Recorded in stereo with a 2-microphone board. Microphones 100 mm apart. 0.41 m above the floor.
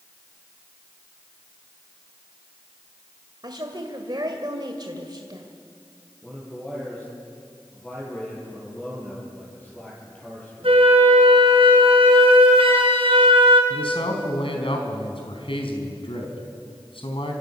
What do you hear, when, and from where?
3.4 s a woman speaking: 45° right (ahead or behind), 2 m
6.2 s a man speaking: 15° left (ahead or behind), 9.5 m
10.6 s a flute: 70° right (ahead or behind), 4 m
13.7 s a man speaking: 65° left (ahead or behind), 4 m